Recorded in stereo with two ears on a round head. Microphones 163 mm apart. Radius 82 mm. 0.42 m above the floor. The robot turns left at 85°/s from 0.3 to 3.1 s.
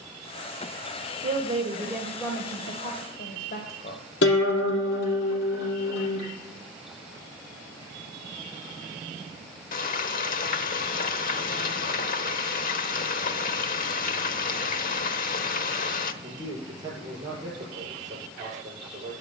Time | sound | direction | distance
1.2 | a woman speaking | 110° right | 2.0 m
4.2 | a guitar | 65° left (ahead or behind) | 7 m
9.7 | frying | 50° left (ahead or behind) | 1.0 m
16.2 | a man speaking | 20° right (ahead or behind) | 7.5 m